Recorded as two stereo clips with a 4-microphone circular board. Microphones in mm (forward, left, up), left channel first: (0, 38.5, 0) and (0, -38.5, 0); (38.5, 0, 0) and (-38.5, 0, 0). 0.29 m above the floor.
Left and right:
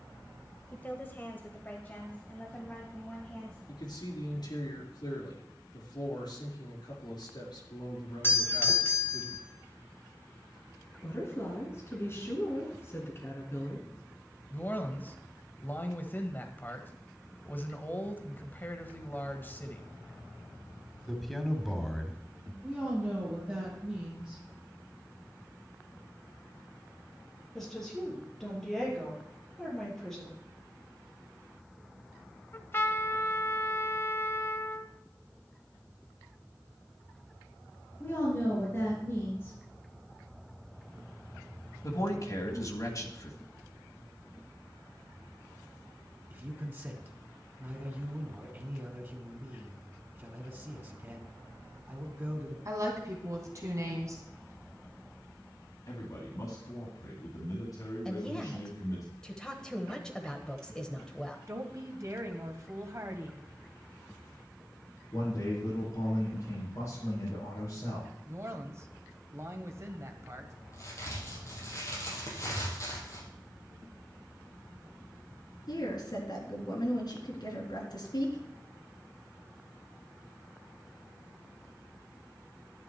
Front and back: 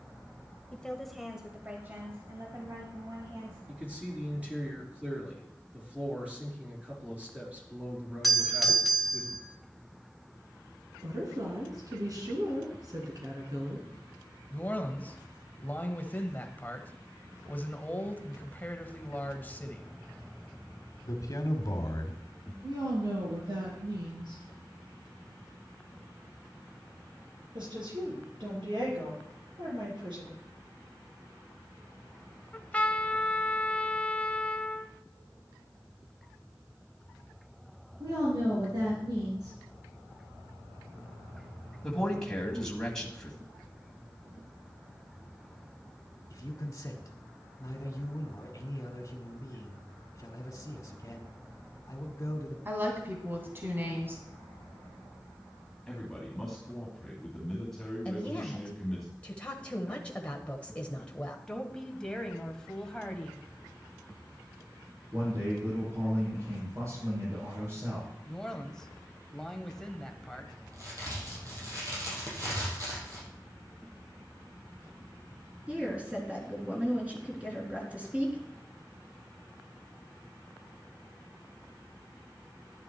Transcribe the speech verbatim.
He filled his hands with the brake gems and let them run from one hand. He could see the interior clearly, the floor sinking a couple of steps below the road without. Butterflies, to be sure, said the caterpillar. New Orleans, lying within that part, was an old and comparatively large city. The piano bard. We all know what that means. This does you, Don Diego, or my prisoner. We all know what that means. The pony carriage is wretched for you. If you consent, neither you nor any other human being shall ever see us again. I will go to the... I like people with two names. Everybody must cooperate with the military revolutionary committee. To talk too much about books is not well. Don't be daring or foolhardy. One day, little Pauline came bustling into Otto's cell. New Orleans, lying within that part. Here, said that good woman when she could get her breath to speak.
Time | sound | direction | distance
0.7 | a woman speaking | 60° left | 1.5 m
3.7 | a man speaking | 105° left | 5 m
8.2 | a doorbell | 90° left | 1.4 m
11.0 | a woman speaking | 145° left | 3 m
14.5 | a man speaking | 50° left | 1.2 m
21.1 | a man speaking | straight ahead | 1.6 m
22.6 | a woman speaking | 170° right | 8 m
27.6 | a woman speaking | 175° left | 5 m
32.5 | a trumpet | 60° left | 0.7 m
38.0 | a woman speaking | 150° left | 4 m
41.8 | a man speaking | 80° left | 1.7 m
46.3 | a man speaking | 40° right | 2 m
52.6 | a woman speaking | 125° right | 2 m
55.9 | a man speaking | 85° left | 2.5 m
58.0 | a woman speaking | 30° left | 1.2 m
61.5 | a woman speaking | 75° right | 1.5 m
65.1 | a man speaking | 135° left | 6.5 m
68.3 | a man speaking | 80° right | 1.3 m
70.7 | a crack | 140° left | 5 m
75.7 | a woman speaking | 110° left | 4 m